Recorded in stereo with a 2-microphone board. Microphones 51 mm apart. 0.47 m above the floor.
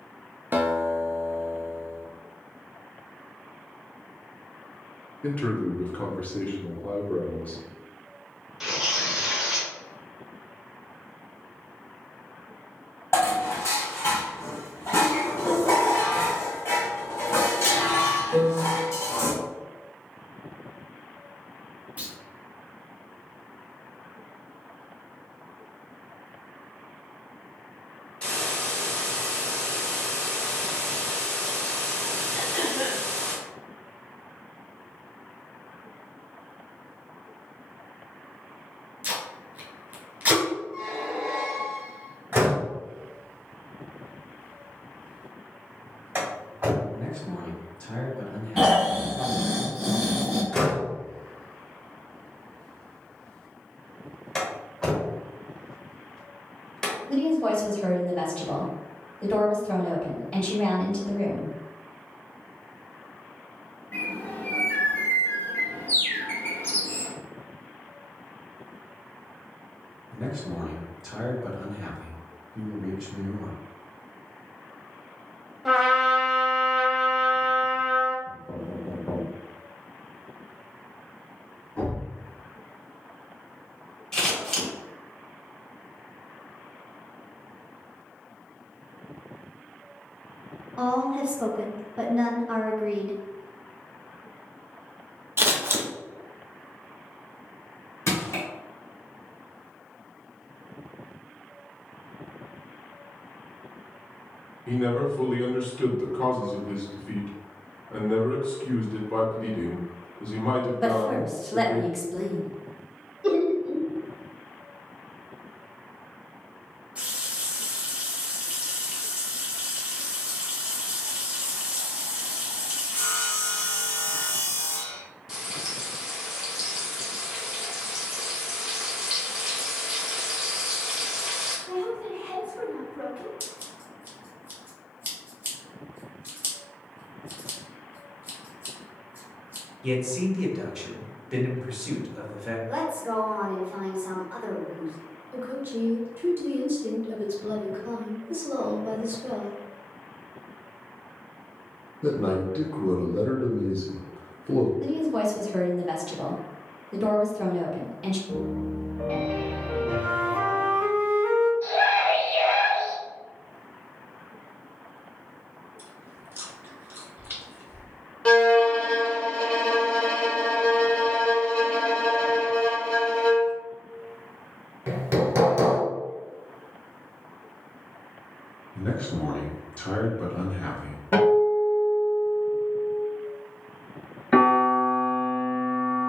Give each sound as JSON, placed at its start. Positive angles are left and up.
{"t": 0.5, "sound": "a guitar", "side_deg": -40, "distance_m": 0.6}
{"t": 5.2, "sound": "a man speaking", "side_deg": 30, "distance_m": 0.8}
{"t": 8.6, "sound": "tearing paper", "side_deg": -10, "distance_m": 1.3}
{"t": 13.1, "sound": "dishes clattering", "side_deg": 60, "distance_m": 1.6}
{"t": 18.3, "sound": "a piano", "side_deg": -25, "distance_m": 1.9}
{"t": 22.0, "sound": "a clunk", "side_deg": -30, "distance_m": 0.8}
{"t": 28.2, "sound": "a hiss", "side_deg": 20, "distance_m": 1.3}
{"t": 32.4, "sound": "throat clearing", "side_deg": 30, "distance_m": 0.8}
{"t": 39.0, "sound": "tape being pulled", "side_deg": -35, "distance_m": 1.5}
{"t": 40.7, "sound": "a squeak", "side_deg": -10, "distance_m": 1.8}
{"t": 42.3, "sound": "a door slam", "side_deg": -40, "distance_m": 1.4}
{"t": 46.9, "sound": "a man speaking", "side_deg": 30, "distance_m": 1.5}
{"t": 48.6, "sound": "snoring", "side_deg": -5, "distance_m": 2.0}
{"t": 50.5, "sound": "a door slam", "side_deg": 10, "distance_m": 1.0}
{"t": 57.1, "sound": "a woman speaking", "side_deg": 20, "distance_m": 1.9}
{"t": 63.9, "sound": "a bird", "side_deg": 45, "distance_m": 1.5}
{"t": 70.1, "sound": "a man speaking", "side_deg": 0, "distance_m": 1.1}
{"t": 75.7, "sound": "a trumpet", "side_deg": -5, "distance_m": 0.8}
{"t": 78.3, "sound": "knocking", "side_deg": 55, "distance_m": 1.0}
{"t": 81.8, "sound": "a thud", "side_deg": 30, "distance_m": 1.7}
{"t": 84.1, "sound": "scissors", "side_deg": 10, "distance_m": 1.3}
{"t": 90.8, "sound": "a woman speaking", "side_deg": -20, "distance_m": 0.7}
{"t": 95.4, "sound": "scissors", "side_deg": -50, "distance_m": 0.7}
{"t": 98.1, "sound": "crushing", "side_deg": 65, "distance_m": 1.4}
{"t": 104.7, "sound": "a man speaking", "side_deg": 20, "distance_m": 1.2}
{"t": 110.8, "sound": "a woman speaking", "side_deg": 0, "distance_m": 1.0}
{"t": 113.2, "sound": "laughter", "side_deg": -20, "distance_m": 0.8}
{"t": 117.0, "sound": "a running tap", "side_deg": -20, "distance_m": 1.1}
{"t": 122.9, "sound": "sawing", "side_deg": 40, "distance_m": 0.9}
{"t": 125.3, "sound": "frying", "side_deg": -10, "distance_m": 1.9}
{"t": 131.7, "sound": "a woman speaking", "side_deg": -25, "distance_m": 1.9}
{"t": 133.4, "sound": "scissors", "side_deg": -40, "distance_m": 1.2}
{"t": 139.8, "sound": "a man speaking", "side_deg": -10, "distance_m": 1.2}
{"t": 142.7, "sound": "a woman speaking", "side_deg": -30, "distance_m": 1.2}
{"t": 145.3, "sound": "a woman speaking", "side_deg": -45, "distance_m": 1.3}
{"t": 152.0, "sound": "a man speaking", "side_deg": 30, "distance_m": 0.8}
{"t": 154.8, "sound": "a woman speaking", "side_deg": -5, "distance_m": 1.0}
{"t": 158.3, "sound": "a piano", "side_deg": 35, "distance_m": 1.3}
{"t": 159.9, "sound": "a flute", "side_deg": -35, "distance_m": 0.8}
{"t": 161.6, "sound": "a scream", "side_deg": 45, "distance_m": 1.5}
{"t": 165.8, "sound": "chewing", "side_deg": -45, "distance_m": 1.1}
{"t": 168.2, "sound": "a violin", "side_deg": 20, "distance_m": 0.8}
{"t": 174.9, "sound": "hammering", "side_deg": -50, "distance_m": 0.9}
{"t": 178.8, "sound": "a man speaking", "side_deg": 25, "distance_m": 0.7}
{"t": 181.1, "sound": "a guitar", "side_deg": 40, "distance_m": 1.6}
{"t": 184.3, "sound": "a piano", "side_deg": 15, "distance_m": 1.5}